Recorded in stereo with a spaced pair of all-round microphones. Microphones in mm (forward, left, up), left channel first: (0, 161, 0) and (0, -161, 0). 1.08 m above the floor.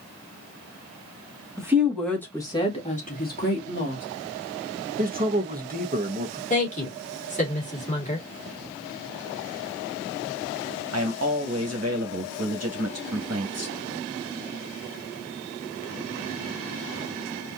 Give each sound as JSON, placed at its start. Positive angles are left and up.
{"t": 1.6, "sound": "a woman speaking", "side_deg": -10, "distance_m": 1.5}
{"t": 5.0, "sound": "a man speaking", "side_deg": -25, "distance_m": 1.0}
{"t": 6.5, "sound": "a woman speaking", "side_deg": 25, "distance_m": 1.9}
{"t": 10.9, "sound": "a man speaking", "side_deg": -50, "distance_m": 1.3}